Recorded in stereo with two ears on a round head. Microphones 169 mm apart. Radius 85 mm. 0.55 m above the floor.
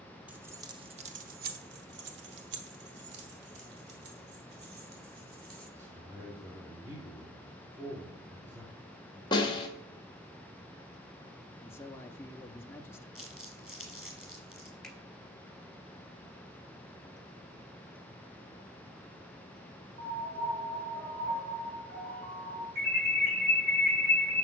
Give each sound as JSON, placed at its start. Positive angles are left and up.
{"t": 0.3, "sound": "keys jangling", "side_deg": -10, "distance_m": 1.0}
{"t": 5.7, "sound": "a man speaking", "side_deg": -15, "distance_m": 5.5}
{"t": 9.3, "sound": "a snare drum", "side_deg": 25, "distance_m": 1.5}
{"t": 11.6, "sound": "a man speaking", "side_deg": 15, "distance_m": 0.6}
{"t": 13.2, "sound": "crumpling", "side_deg": -5, "distance_m": 2.0}
{"t": 14.8, "sound": "a finger snap", "side_deg": 0, "distance_m": 1.7}
{"t": 20.0, "sound": "a piano", "side_deg": -60, "distance_m": 3.5}
{"t": 22.8, "sound": "an alarm", "side_deg": -55, "distance_m": 6.5}